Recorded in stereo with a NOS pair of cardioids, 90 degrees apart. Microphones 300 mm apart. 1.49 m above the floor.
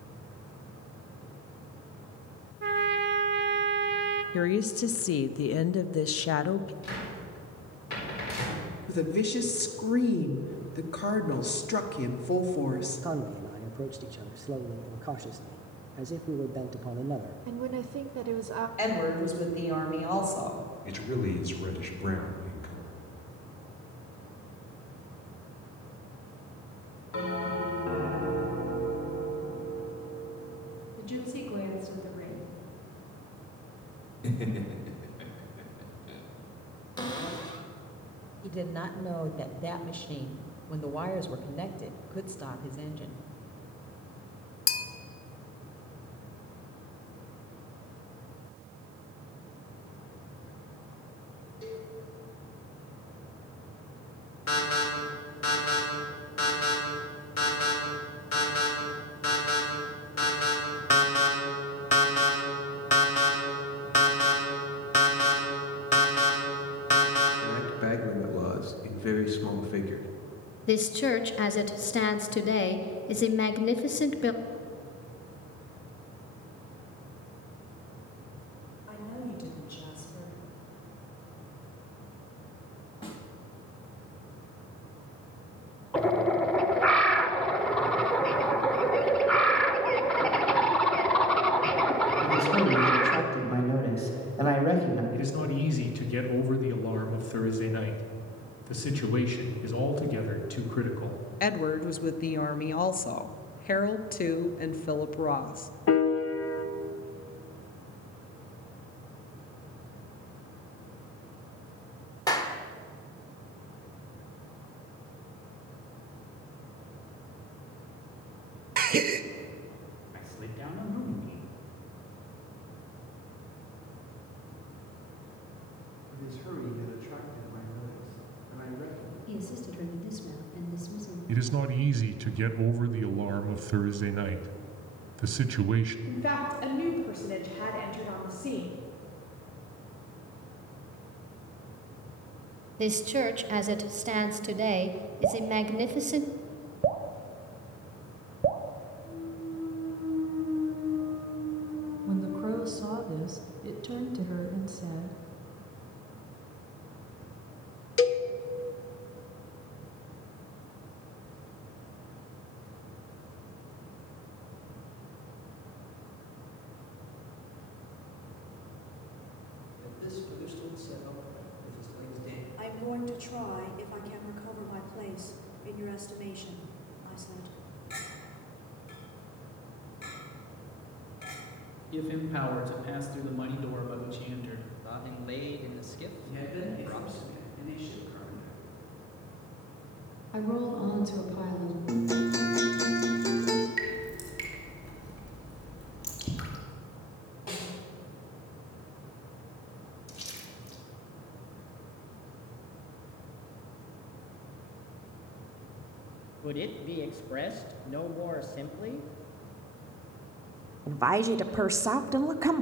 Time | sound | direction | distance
2.6 | a trumpet | 40° right | 0.6 m
4.3 | a woman speaking | 50° left | 0.5 m
6.8 | a cupboard door | 65° left | 4 m
8.9 | a woman speaking | 35° left | 1.2 m
13.0 | a man speaking | 10° right | 0.5 m
17.5 | a woman speaking | 55° right | 0.6 m
18.8 | a woman speaking | 25° left | 3 m
20.8 | a man speaking | 35° left | 2.5 m
27.1 | a bell | 70° left | 2.5 m
31.0 | a woman speaking | 70° left | 3 m
34.2 | laughter | 40° left | 3 m
37.0 | a cupboard door | 15° left | 1.5 m
38.4 | a woman speaking | 5° left | 1.2 m
44.7 | a bell | 50° left | 0.7 m
51.6 | a cowbell | 45° left | 5 m
54.5 | an alarm | 60° left | 4 m
60.9 | an alarm | 25° left | 3 m
67.4 | a man speaking | 65° left | 1.5 m
70.7 | a woman speaking | 40° left | 0.9 m
78.9 | a woman speaking | 30° left | 4.5 m
83.0 | a snare drum | 15° left | 2.5 m
85.9 | a bird | 5° left | 0.8 m
92.2 | a man speaking | 20° left | 2.5 m
95.1 | a man speaking | 55° left | 1.7 m
101.4 | a woman speaking | 30° left | 0.7 m
105.9 | a piano | 50° left | 0.9 m
112.3 | a clap | 15° left | 1.1 m
118.8 | a gasp | 30° right | 0.6 m
120.1 | a man speaking | 45° left | 3 m
126.1 | a man speaking | 60° left | 4 m
129.3 | a woman speaking | 45° left | 3 m
131.3 | a man speaking | 45° right | 0.7 m
136.1 | a woman speaking | 30° left | 1.6 m
142.8 | a woman speaking | 25° right | 0.8 m
145.2 | dripping | 30° right | 0.7 m
149.0 | a clunk | 50° left | 5 m
152.1 | a woman speaking | 15° right | 1.1 m
158.0 | a cowbell | 45° left | 1.0 m
169.8 | a man speaking | 70° left | 3.5 m
172.6 | a woman speaking | 25° left | 1.6 m
177.9 | a clink | 65° left | 4.5 m
181.9 | a man speaking | 40° left | 3 m
184.8 | a man speaking | 45° left | 1.5 m
186.2 | a man speaking | 40° left | 3 m
190.3 | a woman speaking | 65° left | 2.5 m
191.9 | a guitar | 10° left | 1.0 m
193.8 | dripping | 10° left | 2.5 m
197.5 | a snare drum | 30° left | 3 m
200.1 | a splash | 20° left | 2.5 m
206.4 | a man speaking | 30° left | 0.6 m
210.9 | a woman speaking | 10° right | 0.5 m